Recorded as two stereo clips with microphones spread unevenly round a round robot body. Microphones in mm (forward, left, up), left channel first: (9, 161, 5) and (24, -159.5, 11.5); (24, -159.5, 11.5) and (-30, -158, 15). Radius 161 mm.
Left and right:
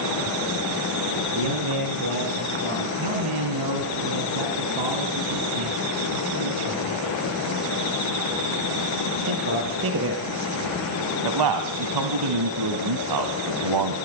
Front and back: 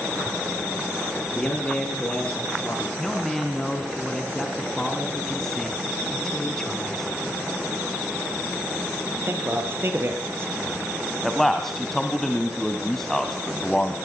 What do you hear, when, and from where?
1.4 s a man speaking: 70° right, 8 m
3.0 s a man speaking: 80° right, 3.5 m
9.2 s a man speaking: 140° right, 7 m
11.2 s a man speaking: 85° right, 2.5 m